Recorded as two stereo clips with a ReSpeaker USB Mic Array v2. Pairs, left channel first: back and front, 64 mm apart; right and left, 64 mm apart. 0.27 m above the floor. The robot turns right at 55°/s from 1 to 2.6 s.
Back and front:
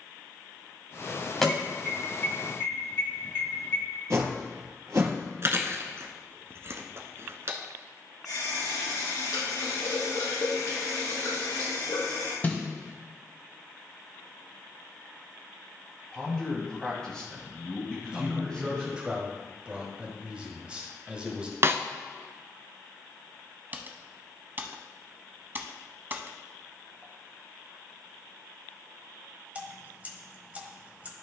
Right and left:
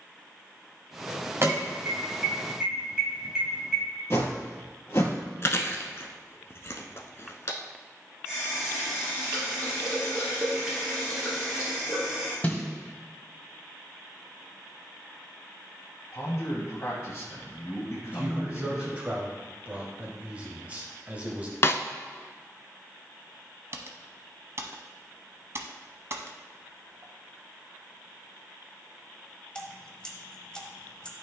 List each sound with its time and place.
1.4 s an alarm: 95° left, 1.5 m; by 3.8 s 160° left, 1.5 m
4.1 s a whoosh: 40° right, 2 m
5.4 s chewing: 45° right, 0.9 m
8.2 s a running tap: 165° left, 3.5 m
12.4 s a snare drum: 140° right, 1.7 m
16.1 s a man speaking: 105° right, 1.6 m
18.0 s a man speaking: 55° left, 1.3 m
21.6 s a snare drum: 45° right, 0.6 m
23.7 s typing on a keyboard: 55° left, 0.9 m
29.6 s dripping: 25° right, 1.0 m